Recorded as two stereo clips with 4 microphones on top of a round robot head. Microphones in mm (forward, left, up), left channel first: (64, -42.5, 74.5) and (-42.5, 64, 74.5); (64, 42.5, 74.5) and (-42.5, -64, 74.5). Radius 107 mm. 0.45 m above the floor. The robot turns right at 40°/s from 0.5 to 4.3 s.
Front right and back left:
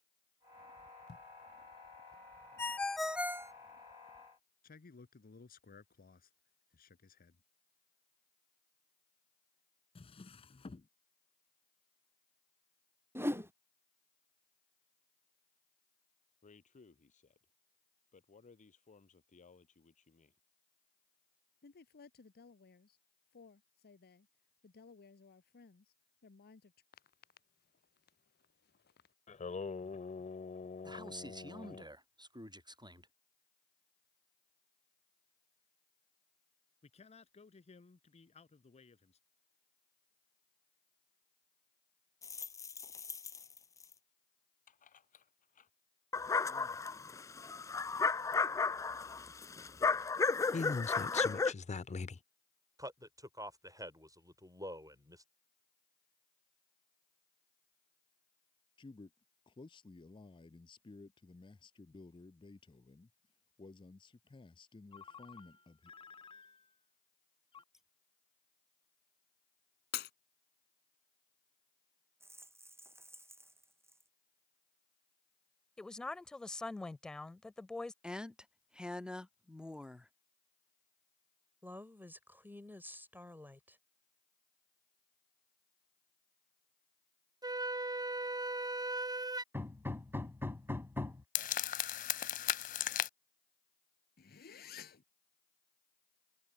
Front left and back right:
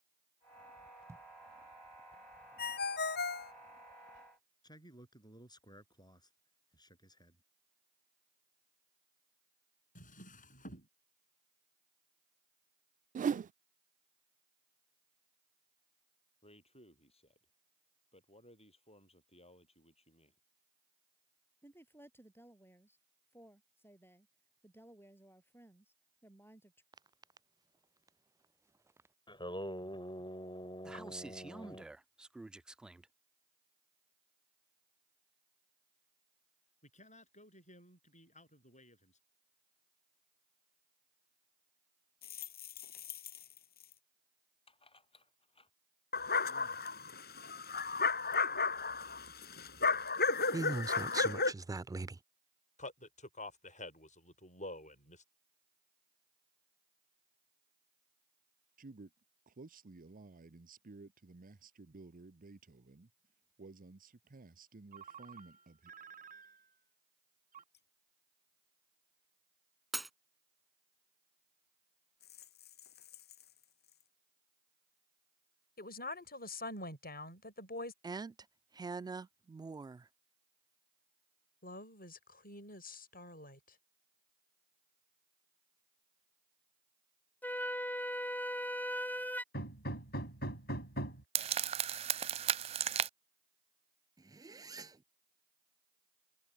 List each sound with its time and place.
1.1 s a thud: 65° right; by 1.2 s 55° right
2.6 s a ringtone: 30° left; by 3.5 s 65° left
4.6 s a man speaking: 20° right
9.9 s a drawer: 10° left
13.2 s a whoosh: 150° right
16.4 s a man speaking: 5° right
21.6 s a woman speaking: 30° right
26.9 s footsteps: 70° right; by 29.2 s 60° right
29.3 s singing: 10° right
30.8 s a man speaking: 145° left
36.8 s a man speaking: 5° left
42.2 s a rattle: 25° left
44.7 s keys jangling: 10° right
46.1 s a dog barking: 25° left
50.5 s a man speaking: 75° right
52.8 s a man speaking: 70° left
58.8 s a man speaking: 105° right
64.9 s a ringtone: 105° right
67.7 s scissors: 50° left
69.9 s breaking glass: 45° right
72.2 s a rattle: 60° left
75.8 s a woman speaking: 40° left
78.0 s a woman speaking: 145° right
81.6 s a woman speaking: 60° left
87.4 s a flute: 110° left
89.5 s hammering: 60° left
91.3 s frying: 85° right
94.2 s a zipper: 70° right